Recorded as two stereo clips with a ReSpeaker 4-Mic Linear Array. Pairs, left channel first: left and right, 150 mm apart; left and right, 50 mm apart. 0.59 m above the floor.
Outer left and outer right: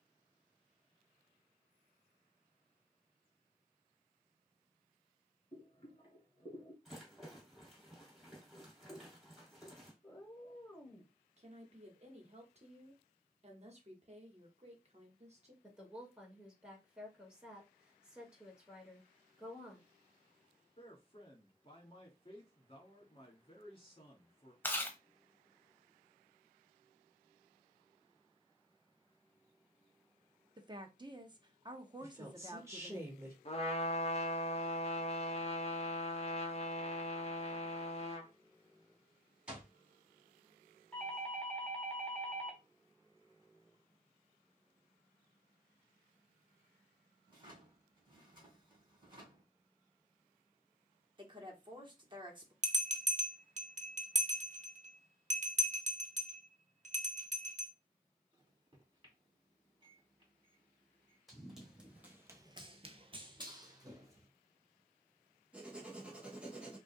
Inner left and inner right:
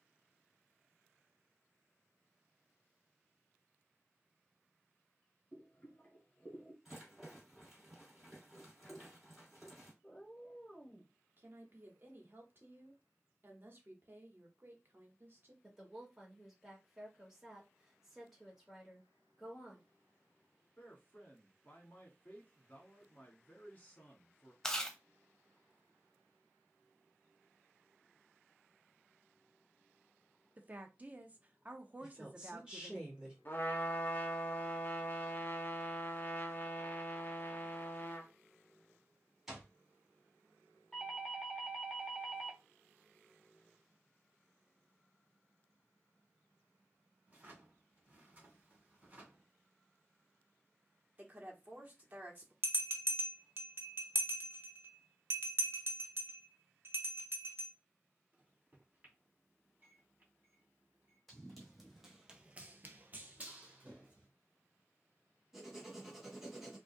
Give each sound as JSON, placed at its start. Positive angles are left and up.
{"t": 5.5, "sound": "boiling", "side_deg": 30, "distance_m": 1.5}
{"t": 6.8, "sound": "a rattle", "side_deg": 0, "distance_m": 2.5}
{"t": 10.0, "sound": "a cat meowing", "side_deg": 20, "distance_m": 1.4}
{"t": 11.4, "sound": "a woman speaking", "side_deg": -45, "distance_m": 1.1}
{"t": 15.6, "sound": "a woman speaking", "side_deg": -5, "distance_m": 1.7}
{"t": 20.8, "sound": "a man speaking", "side_deg": 35, "distance_m": 1.8}
{"t": 24.6, "sound": "chewing", "side_deg": 10, "distance_m": 0.6}
{"t": 30.6, "sound": "a woman speaking", "side_deg": -30, "distance_m": 0.6}
{"t": 32.0, "sound": "a woman speaking", "side_deg": -20, "distance_m": 1.5}
{"t": 33.5, "sound": "a trumpet", "side_deg": 40, "distance_m": 0.7}
{"t": 39.5, "sound": "an alarm clock", "side_deg": -5, "distance_m": 2.0}
{"t": 40.9, "sound": "a doorbell", "side_deg": 5, "distance_m": 1.5}
{"t": 47.3, "sound": "a drawer", "side_deg": -30, "distance_m": 1.6}
{"t": 51.2, "sound": "a woman speaking", "side_deg": -30, "distance_m": 1.2}
{"t": 52.6, "sound": "a bell", "side_deg": -50, "distance_m": 0.6}
{"t": 58.3, "sound": "a microwave", "side_deg": -30, "distance_m": 1.8}
{"t": 61.3, "sound": "running footsteps", "side_deg": 0, "distance_m": 2.0}
{"t": 65.5, "sound": "writing", "side_deg": -10, "distance_m": 1.2}